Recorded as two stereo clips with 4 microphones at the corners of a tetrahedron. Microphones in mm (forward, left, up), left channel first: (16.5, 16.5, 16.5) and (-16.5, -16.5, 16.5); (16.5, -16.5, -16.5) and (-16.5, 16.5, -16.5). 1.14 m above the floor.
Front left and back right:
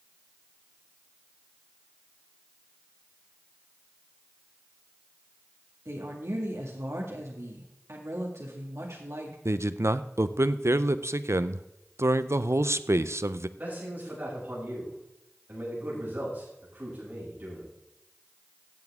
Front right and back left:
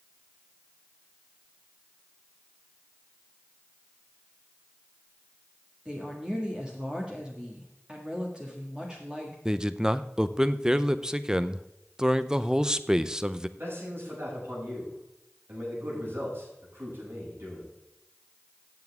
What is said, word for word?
They are nearly as large as we, and relatively much lighter. They did not open their lips again during the whole space of the. Blessings for that upon you, and may the good results accrue to me, Durin.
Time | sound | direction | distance
5.8 | a woman speaking | 150° right | 1.9 m
9.4 | a man speaking | 150° right | 0.6 m
13.6 | a man speaking | 170° left | 7 m